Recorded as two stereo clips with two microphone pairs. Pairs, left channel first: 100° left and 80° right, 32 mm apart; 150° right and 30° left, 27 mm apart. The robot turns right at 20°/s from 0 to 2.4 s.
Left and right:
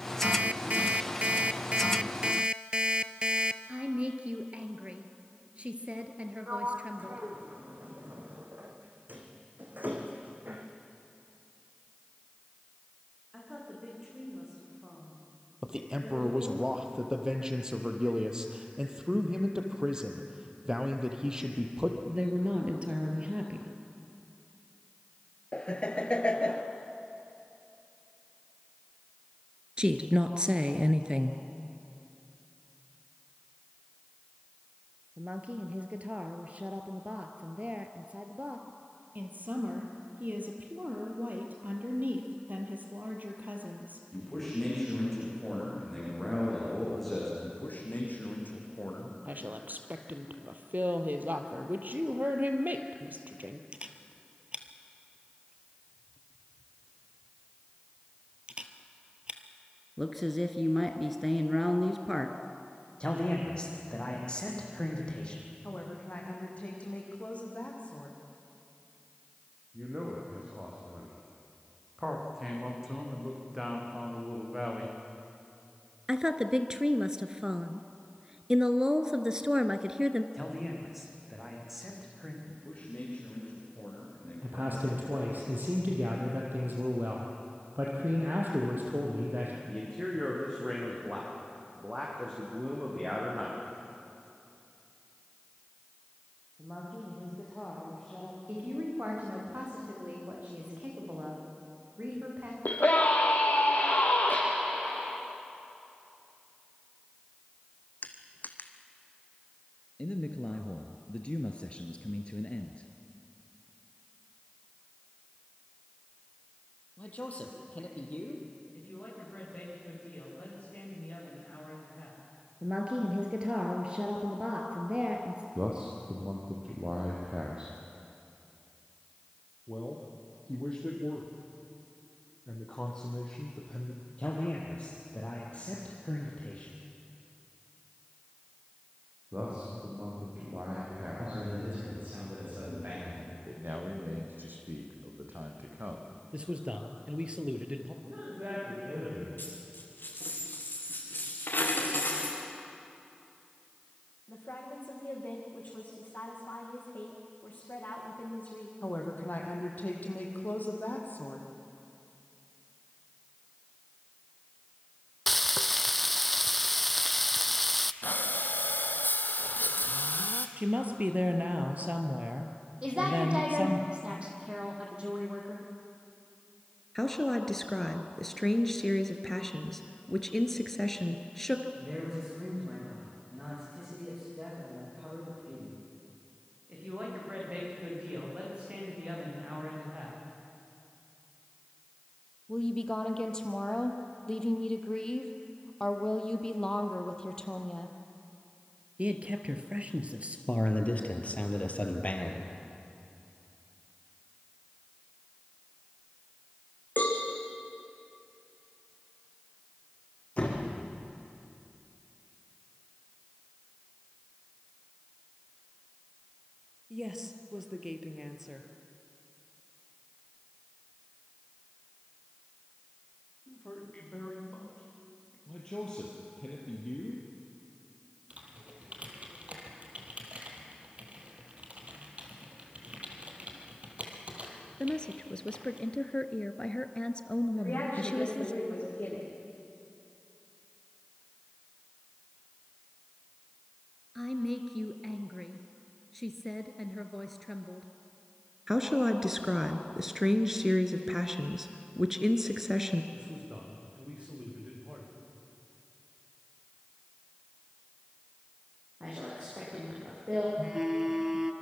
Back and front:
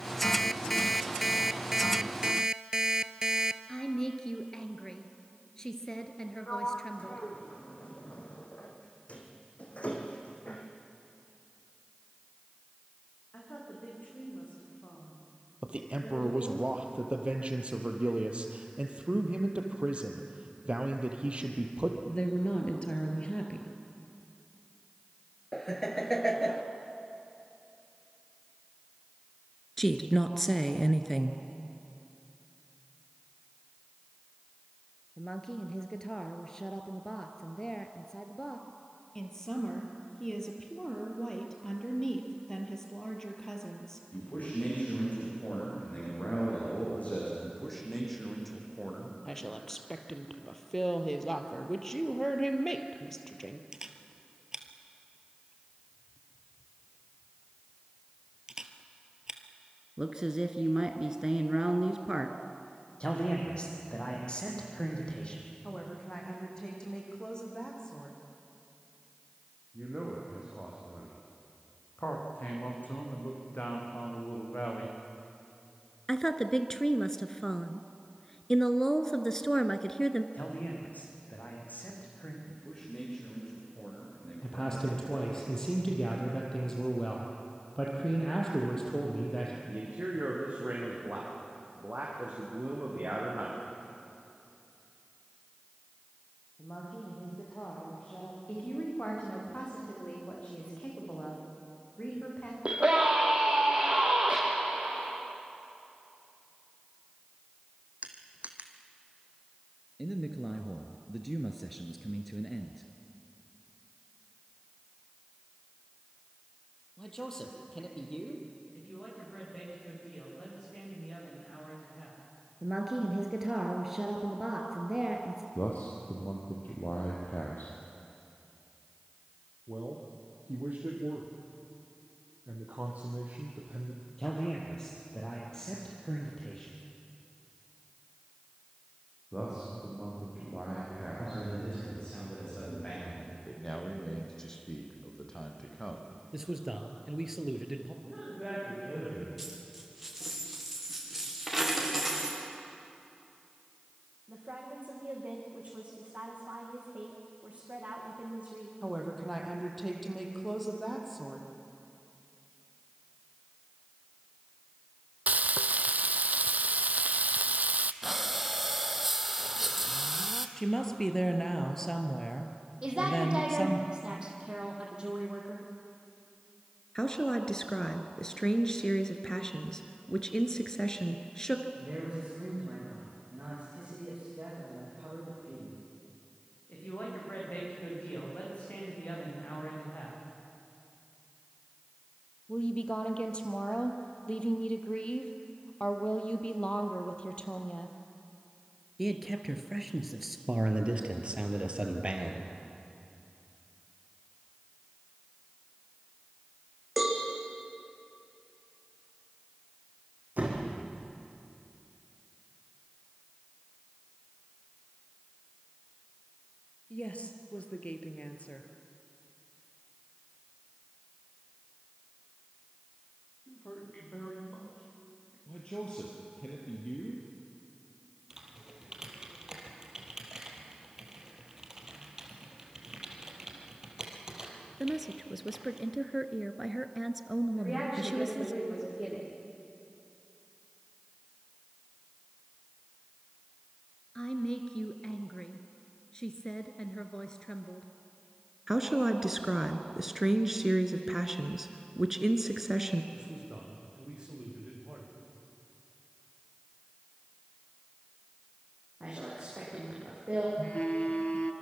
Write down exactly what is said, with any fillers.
I make you angry, she said, and her voice trembled. I thought the big tree must have fallen. But the emperor was wroth at the vengeance of Virgilius and threw him into prison, vowing that he should be put... They were not entirely happy. She did not say anything. The monkey and his guitar were shut up in the box, and there, inside the box... In summer, he is a purer white underneath than his larger cousins. You push nature into a corner, and then growl like Old says, push nature into a corner. I shall expect him to fulfill his offer, which you heard him make, Mister Drink. Looks as if you might be staying round these parts. Tell the Empress that I accept her invitation. However, can I undertake to make clothes of that sort? You know it has cost money. Carp came up to him and looked down on the little valley. I thought the big tree must have fallen. In the lulls of the storm, I could hear them. Tell the Empress that I accept her invitation. Push nature into the corner. And I passed him twice and seemed to gather that things were well. But Crean afterwards told me that the interior of this rain was black, black as the gloom of the outer night. The monkey and his guitar were shut up. If you require to know positively what she is capable of, read her pen. In the Nikolai Hall, the Duma session was coming to an end. Why, Joseph, can it be you? If you like your bread baked a good deal, let it stand in the oven an hour and a half. The monkey and his guitar were shut up in the box, and there... And... Thus the month of July passed. Well, he wished it were, and the consummation depended... Tell the Empress that I accept her invitation. Thus the month of July passed. It sounded as a bang. It now remains to speak of the time to come. This was done, and we saluted in public. Not exactly. The fragments of the event which was to satisfy his hate were spread out within his reach. However, can I undertake to make clothes of that sort? She must be there now, somewhere. Is that your dagger? Some... snapped Carol at the jewelry worker. How shall I describe the strange series of passions which in succession shook? There was a scream to my mind, an elasticity of step and an power of feeling. If you like your bread baked a good deal, let it stand in the oven an hour and a half. Will you be gone again tomorrow, leaving me to grieve, or will you be longer with your Tonya? He had kept her freshness of far in the distance sounded a sudden bang. Yes, was the gaping answer. You've hurt me very much. Why, Joseph, can it be you? The message was whispered into her ear by her aunt's own woman as she was listening. Was I make you angry, she said, and her voice trembled. How shall I describe the strange series of passions which in succession... This was done, and we saluted and parted. I shall expect him to fulfill...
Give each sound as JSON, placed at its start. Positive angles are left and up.
{"t": 0.2, "sound": "an alarm clock", "azimuth_deg": -75, "distance_m": 0.8}
{"t": 3.7, "sound": "a woman speaking", "azimuth_deg": -95, "distance_m": 2.0}
{"t": 6.5, "sound": "a sliding door", "azimuth_deg": -110, "distance_m": 2.5}
{"t": 13.3, "sound": "a woman speaking", "azimuth_deg": -155, "distance_m": 6.5}
{"t": 15.6, "sound": "a man speaking", "azimuth_deg": -15, "distance_m": 2.5}
{"t": 22.1, "sound": "a woman speaking", "azimuth_deg": -120, "distance_m": 2.5}
{"t": 25.5, "sound": "laughter", "azimuth_deg": 135, "distance_m": 1.8}
{"t": 29.8, "sound": "a woman speaking", "azimuth_deg": -80, "distance_m": 1.3}
{"t": 35.2, "sound": "a woman speaking", "azimuth_deg": -90, "distance_m": 1.6}
{"t": 39.1, "sound": "a woman speaking", "azimuth_deg": -80, "distance_m": 3.0}
{"t": 44.1, "sound": "a man speaking", "azimuth_deg": 180, "distance_m": 8.5}
{"t": 47.4, "sound": "a man speaking", "azimuth_deg": 125, "distance_m": 5.5}
{"t": 49.2, "sound": "a woman speaking", "azimuth_deg": -75, "distance_m": 2.0}
{"t": 53.7, "sound": "a camera shutter", "azimuth_deg": -35, "distance_m": 1.5}
{"t": 60.0, "sound": "a man speaking", "azimuth_deg": 10, "distance_m": 1.3}
{"t": 63.0, "sound": "a man speaking", "azimuth_deg": 155, "distance_m": 5.0}
{"t": 65.6, "sound": "a woman speaking", "azimuth_deg": 145, "distance_m": 6.0}
{"t": 69.7, "sound": "a man speaking", "azimuth_deg": -35, "distance_m": 5.0}
{"t": 72.0, "sound": "a man speaking", "azimuth_deg": -160, "distance_m": 5.0}
{"t": 76.1, "sound": "a woman speaking", "azimuth_deg": -110, "distance_m": 1.1}
{"t": 80.3, "sound": "a man speaking", "azimuth_deg": -165, "distance_m": 6.0}
{"t": 82.5, "sound": "a man speaking", "azimuth_deg": 140, "distance_m": 7.5}
{"t": 84.4, "sound": "a man speaking", "azimuth_deg": -85, "distance_m": 3.5}
{"t": 89.7, "sound": "a man speaking", "azimuth_deg": -15, "distance_m": 5.0}
{"t": 96.6, "sound": "a woman speaking", "azimuth_deg": 180, "distance_m": 4.5}
{"t": 98.5, "sound": "a woman speaking", "azimuth_deg": -115, "distance_m": 8.0}
{"t": 102.7, "sound": "a scream", "azimuth_deg": 80, "distance_m": 4.5}
{"t": 108.0, "sound": "crushing", "azimuth_deg": 65, "distance_m": 1.8}
{"t": 110.0, "sound": "a man speaking", "azimuth_deg": 125, "distance_m": 1.4}
{"t": 117.0, "sound": "a man speaking", "azimuth_deg": 140, "distance_m": 4.0}
{"t": 118.7, "sound": "a man speaking", "azimuth_deg": 150, "distance_m": 8.0}
{"t": 122.6, "sound": "a woman speaking", "azimuth_deg": -45, "distance_m": 2.0}
{"t": 125.5, "sound": "a man speaking", "azimuth_deg": -140, "distance_m": 2.5}
{"t": 129.7, "sound": "a man speaking", "azimuth_deg": 30, "distance_m": 3.5}
{"t": 134.2, "sound": "a man speaking", "azimuth_deg": 145, "distance_m": 3.0}
{"t": 139.3, "sound": "a man speaking", "azimuth_deg": -55, "distance_m": 7.5}
{"t": 141.2, "sound": "a man speaking", "azimuth_deg": -95, "distance_m": 9.0}
{"t": 143.4, "sound": "a man speaking", "azimuth_deg": -80, "distance_m": 4.0}
{"t": 146.3, "sound": "a man speaking", "azimuth_deg": -45, "distance_m": 2.0}
{"t": 148.0, "sound": "a man speaking", "azimuth_deg": -60, "distance_m": 9.5}
{"t": 149.4, "sound": "a dropped coin", "azimuth_deg": 115, "distance_m": 5.5}
{"t": 154.3, "sound": "a woman speaking", "azimuth_deg": 70, "distance_m": 5.0}
{"t": 158.8, "sound": "a woman speaking", "azimuth_deg": 120, "distance_m": 3.5}
{"t": 165.3, "sound": "frying", "azimuth_deg": 10, "distance_m": 0.6}
{"t": 168.0, "sound": "breathing", "azimuth_deg": 110, "distance_m": 1.3}
{"t": 170.6, "sound": "a woman speaking", "azimuth_deg": -80, "distance_m": 2.5}
{"t": 172.8, "sound": "a woman speaking", "azimuth_deg": -30, "distance_m": 4.0}
{"t": 176.9, "sound": "a woman speaking", "azimuth_deg": 170, "distance_m": 1.7}
{"t": 181.8, "sound": "a man speaking", "azimuth_deg": -5, "distance_m": 9.0}
{"t": 186.7, "sound": "a man speaking", "azimuth_deg": -130, "distance_m": 9.5}
{"t": 192.5, "sound": "a woman speaking", "azimuth_deg": 165, "distance_m": 2.5}
{"t": 199.0, "sound": "a man speaking", "azimuth_deg": -55, "distance_m": 2.0}
{"t": 200.5, "sound": "a man speaking", "azimuth_deg": 65, "distance_m": 2.5}
{"t": 207.0, "sound": "a cowbell", "azimuth_deg": 120, "distance_m": 4.5}
{"t": 210.4, "sound": "a door slam", "azimuth_deg": 50, "distance_m": 4.5}
{"t": 216.9, "sound": "a woman speaking", "azimuth_deg": -160, "distance_m": 2.5}
{"t": 223.5, "sound": "a man speaking", "azimuth_deg": 160, "distance_m": 6.5}
{"t": 225.5, "sound": "a man speaking", "azimuth_deg": 160, "distance_m": 3.0}
{"t": 228.3, "sound": "typing on a keyboard", "azimuth_deg": -40, "distance_m": 3.0}
{"t": 234.8, "sound": "a woman speaking", "azimuth_deg": 110, "distance_m": 1.2}
{"t": 237.6, "sound": "a woman speaking", "azimuth_deg": 125, "distance_m": 7.5}
{"t": 244.2, "sound": "a woman speaking", "azimuth_deg": 180, "distance_m": 1.2}
{"t": 248.7, "sound": "a woman speaking", "azimuth_deg": -30, "distance_m": 1.4}
{"t": 253.1, "sound": "a man speaking", "azimuth_deg": -30, "distance_m": 7.0}
{"t": 259.0, "sound": "a woman speaking", "azimuth_deg": -35, "distance_m": 7.5}
{"t": 260.6, "sound": "a phone buzzing", "azimuth_deg": -150, "distance_m": 1.8}